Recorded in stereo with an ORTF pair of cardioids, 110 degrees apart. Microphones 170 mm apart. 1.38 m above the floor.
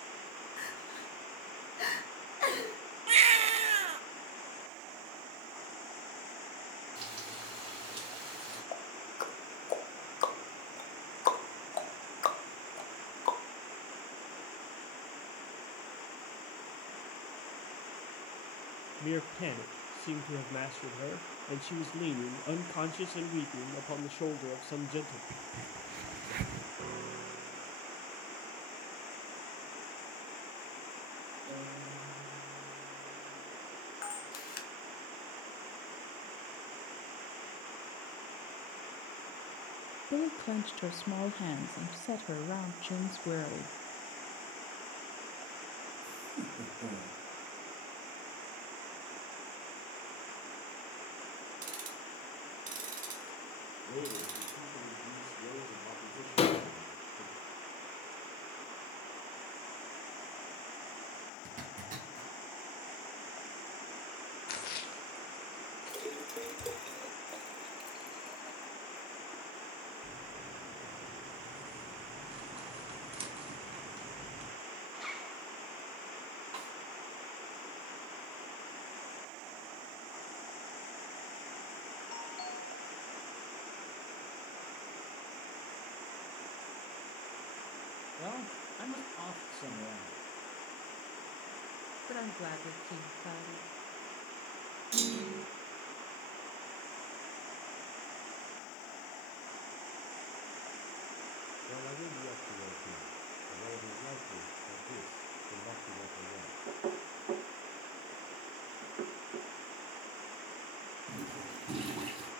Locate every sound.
0.6 s crying: 55° left, 2.5 m
3.1 s a baby crying: 40° right, 0.8 m
7.0 s frying: 35° right, 4 m
8.7 s ticking: 50° left, 1.1 m
19.0 s a man speaking: 35° left, 0.6 m
25.3 s a crack: 70° right, 0.7 m
26.8 s a piano: 50° right, 1.0 m
31.5 s a guitar: 25° right, 3 m
34.0 s a camera shutter: 60° left, 1.4 m
40.1 s a woman speaking: 45° left, 0.5 m
46.0 s laughter: 35° right, 2 m
51.6 s ticking: 50° right, 2 m
53.9 s a man speaking: 60° left, 2 m
56.4 s a door slam: 35° left, 0.7 m
61.5 s a zipper: 50° right, 2.5 m
64.5 s a splash: 70° left, 1.6 m
65.9 s a splash: 5° right, 1.1 m
70.0 s crumpling: 35° right, 4.5 m
74.9 s a zipper: straight ahead, 1.0 m
76.5 s a snare drum: 40° right, 3.5 m
82.1 s a doorbell: 60° left, 1.8 m
88.2 s a man speaking: 5° left, 1.1 m
92.1 s a woman speaking: 60° left, 0.8 m
94.9 s a clunk: 35° right, 0.8 m
101.7 s a man speaking: 45° left, 1.0 m
106.7 s knocking: 65° right, 1.0 m
111.1 s a toilet flushing: 35° right, 4.5 m